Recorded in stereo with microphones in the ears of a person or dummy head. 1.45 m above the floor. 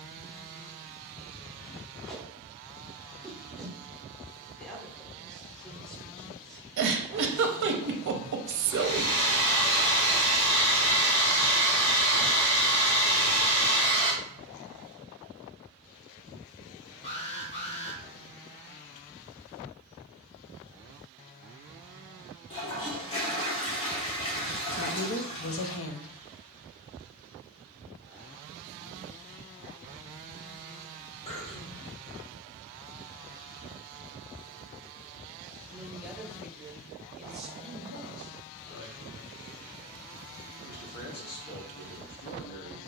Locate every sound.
2.1 s tape being pulled: 5° right (ahead or behind), 0.7 m
4.6 s a woman speaking: 5° left (ahead or behind), 1.3 m
6.8 s a giggle: 60° right (ahead or behind), 0.6 m
8.7 s a hair dryer: 35° left (ahead or behind), 2 m
17.0 s an alarm: 35° left (ahead or behind), 1.3 m
22.5 s a toilet flushing: 30° left (ahead or behind), 0.7 m
24.8 s a woman speaking: 70° left (ahead or behind), 0.6 m
31.2 s throat clearing: 25° left (ahead or behind), 0.7 m
35.7 s a woman speaking: 5° right (ahead or behind), 0.8 m
37.6 s a man speaking: 75° left (ahead or behind), 1.7 m
40.6 s a man speaking: 55° left (ahead or behind), 0.8 m